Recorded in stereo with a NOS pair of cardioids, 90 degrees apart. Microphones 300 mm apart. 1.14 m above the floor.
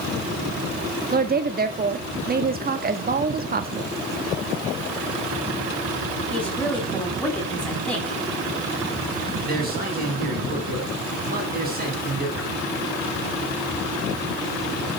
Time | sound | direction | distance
1.1 | a woman speaking | 30° right | 1.7 m
6.3 | a woman speaking | 5° left | 8.5 m
9.4 | a man speaking | 30° right | 7.5 m